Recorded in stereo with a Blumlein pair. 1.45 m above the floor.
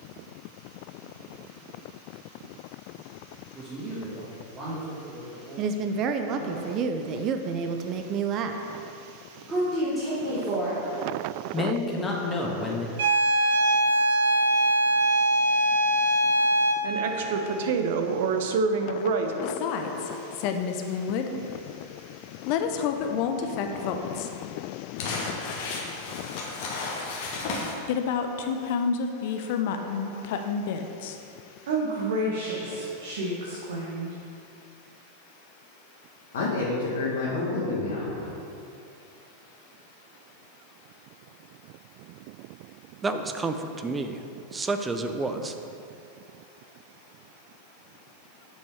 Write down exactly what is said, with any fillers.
It has been very lucky for you that you have been able to make me laugh. Who do you take me for? Men cannot know when... An extra potato or a serving of rice. Besides, said Miss Winwood, let us hope it won't affect votes. Get about two pounds of beef or mutton cut in bits. Oh, gracious, she exclaimed. I'm able to earn my own living now. That was comfort to me, such as it was.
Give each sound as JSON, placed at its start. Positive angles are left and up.
{"t": 3.5, "sound": "a man speaking", "azimuth_deg": -15, "distance_m": 1.9}
{"t": 5.6, "sound": "a woman speaking", "azimuth_deg": -35, "distance_m": 0.6}
{"t": 9.5, "sound": "a woman speaking", "azimuth_deg": -20, "distance_m": 3.0}
{"t": 11.5, "sound": "a man speaking", "azimuth_deg": 15, "distance_m": 1.5}
{"t": 13.0, "sound": "a violin", "azimuth_deg": -65, "distance_m": 0.6}
{"t": 16.8, "sound": "a woman speaking", "azimuth_deg": -55, "distance_m": 0.7}
{"t": 19.4, "sound": "a woman speaking", "azimuth_deg": 45, "distance_m": 0.7}
{"t": 25.0, "sound": "crumpling", "azimuth_deg": 50, "distance_m": 1.5}
{"t": 27.9, "sound": "a woman speaking", "azimuth_deg": 50, "distance_m": 0.6}
{"t": 31.7, "sound": "a woman speaking", "azimuth_deg": -60, "distance_m": 1.2}
{"t": 36.3, "sound": "a man speaking", "azimuth_deg": 60, "distance_m": 1.7}
{"t": 43.0, "sound": "a man speaking", "azimuth_deg": -15, "distance_m": 0.6}